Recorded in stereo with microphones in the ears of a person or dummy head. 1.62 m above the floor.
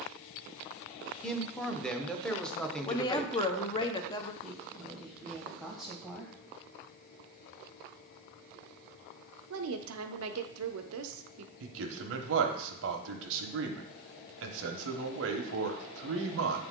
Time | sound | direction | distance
1.2 | a man speaking | 5° right (ahead or behind) | 0.8 m
2.9 | a woman speaking | 15° left (ahead or behind) | 0.7 m
4.4 | a woman speaking | 10° left (ahead or behind) | 1.3 m
9.5 | a woman speaking | 85° right | 0.8 m
11.6 | a man speaking | 75° right (ahead or behind) | 1.0 m